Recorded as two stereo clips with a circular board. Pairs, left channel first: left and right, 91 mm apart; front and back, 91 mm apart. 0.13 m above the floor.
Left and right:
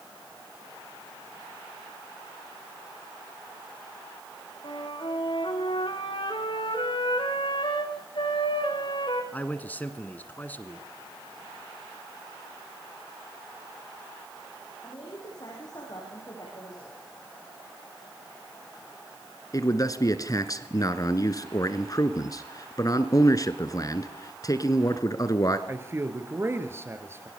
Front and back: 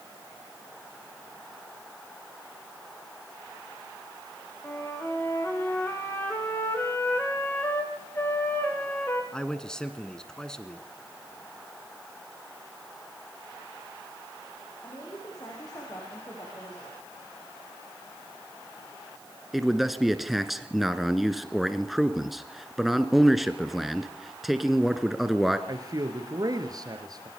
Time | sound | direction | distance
4.6 | a flute | 65° left | 5 m
9.3 | a man speaking | 65° left | 1.5 m
14.8 | a woman speaking | 45° left | 8 m
19.5 | a man speaking | 95° left | 1.6 m
25.7 | a man speaking | 145° right | 3 m